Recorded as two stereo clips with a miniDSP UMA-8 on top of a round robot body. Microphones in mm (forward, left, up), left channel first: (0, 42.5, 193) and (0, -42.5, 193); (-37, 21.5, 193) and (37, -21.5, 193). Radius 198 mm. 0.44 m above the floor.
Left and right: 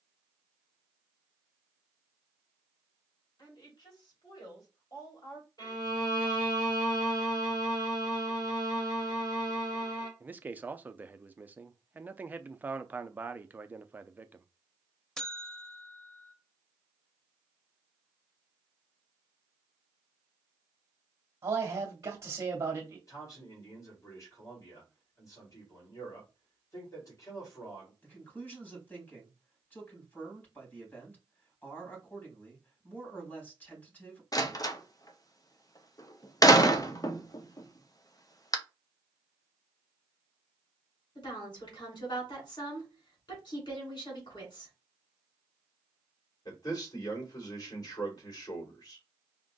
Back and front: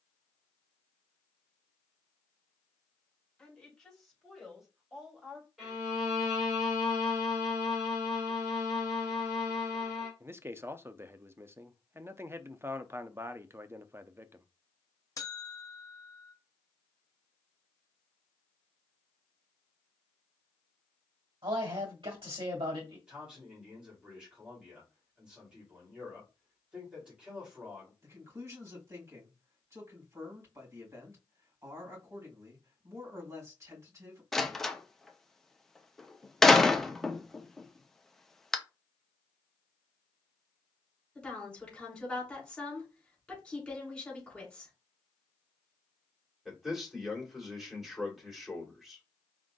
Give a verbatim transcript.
And it just spoils all our. In this case also the head was missing, and nothing had been found upon the body to identify the victim. All I have got to say about it... Thompson Indians of British Columbia, and some people in Europe, think that to kill a frog... The conclusions of thinking, till confirmed by the event, are accordingly more or less tentative... The balance would come to about that sum, but keep it and we shall be quits. At this the young physician shrugged his shoulders.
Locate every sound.
3.4 s a woman speaking: 65° left, 4 m; by 5.5 s 40° left, 2.5 m
5.6 s a violin: 55° left, 3.5 m
10.2 s a man speaking: 45° right, 0.7 m
15.2 s a buzzer: 170° left, 1.2 m
21.4 s a man speaking: 40° right, 2.5 m
23.1 s a man speaking: 45° left, 3 m
28.0 s a man speaking: 25° left, 4 m
34.3 s a door slam: 65° left, 0.9 m
41.1 s a woman speaking: 70° left, 3.5 m
46.5 s a man speaking: 55° left, 3 m